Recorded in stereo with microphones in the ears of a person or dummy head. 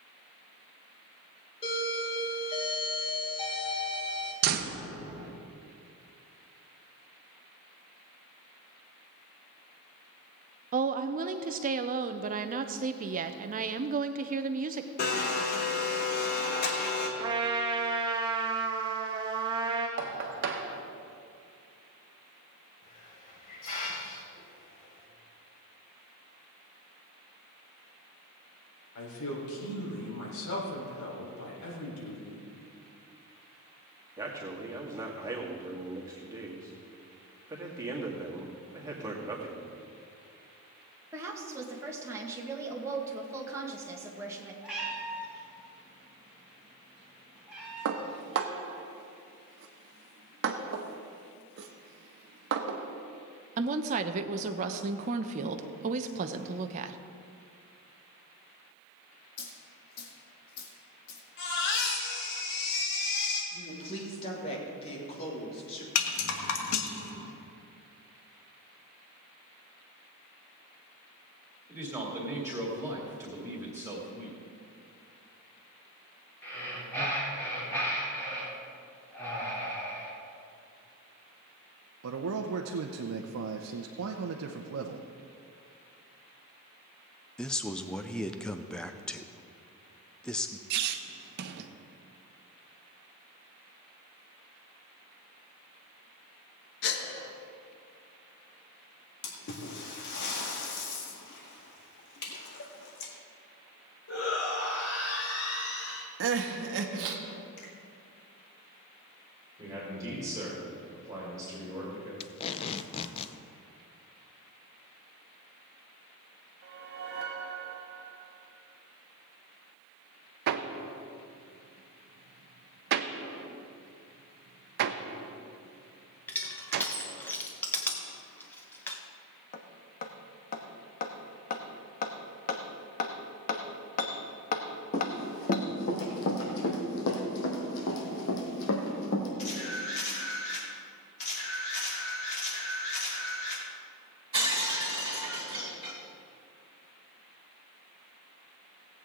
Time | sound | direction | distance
1.6 | a doorbell | 35° left (ahead or behind) | 1.6 m
4.4 | a door slam | 50° right (ahead or behind) | 0.9 m
10.7 | a woman speaking | 40° right (ahead or behind) | 0.6 m
15.0 | a blender | 50° left (ahead or behind) | 1.3 m
17.2 | a trumpet | 35° right (ahead or behind) | 0.9 m
20.0 | knocking | 65° right (ahead or behind) | 1.2 m
22.8 | a hiss | 40° left (ahead or behind) | 2.5 m
28.9 | a man speaking | 85° left | 4 m
34.2 | a man speaking | 25° right (ahead or behind) | 1.9 m
41.1 | a woman speaking | 10° right (ahead or behind) | 1.7 m
44.6 | a cat meowing | centre (ahead or behind) | 3.5 m
47.9 | dishes clattering | 65° right (ahead or behind) | 1.0 m
53.6 | a woman speaking | 35° right (ahead or behind) | 0.7 m
59.4 | a dropped coin | 50° left (ahead or behind) | 2.5 m
61.4 | a baby crying | 65° left (ahead or behind) | 3 m
63.5 | a woman speaking | 40° left (ahead or behind) | 2.5 m
66.0 | a rattle | 80° left | 1.4 m
71.7 | a man speaking | 20° right (ahead or behind) | 2.5 m
76.4 | breathing | 15° left (ahead or behind) | 3.5 m
82.0 | a man speaking | 75° right (ahead or behind) | 0.7 m
87.4 | a man speaking | 5° left (ahead or behind) | 0.5 m
90.7 | a squeak | 55° right (ahead or behind) | 0.9 m
96.8 | a gasp | 65° left (ahead or behind) | 1.9 m
99.2 | a splash | 50° left (ahead or behind) | 1.7 m
104.1 | a shout | 85° left | 5 m
106.2 | crying | 65° right (ahead or behind) | 1.1 m
107.6 | a finger snap | 45° left (ahead or behind) | 3 m
109.6 | a man speaking | 15° right (ahead or behind) | 5 m
112.2 | tape being pulled | 35° left (ahead or behind) | 0.6 m
116.6 | a whoosh | 65° right (ahead or behind) | 1.4 m
120.5 | hammering | 65° right (ahead or behind) | 0.7 m
126.3 | crushing | 15° left (ahead or behind) | 1.2 m
129.5 | hammering | 40° left (ahead or behind) | 1.0 m
134.9 | running footsteps | 35° left (ahead or behind) | 2.5 m
139.4 | a camera shutter | 45° left (ahead or behind) | 4 m
144.3 | breaking glass | 30° right (ahead or behind) | 2.5 m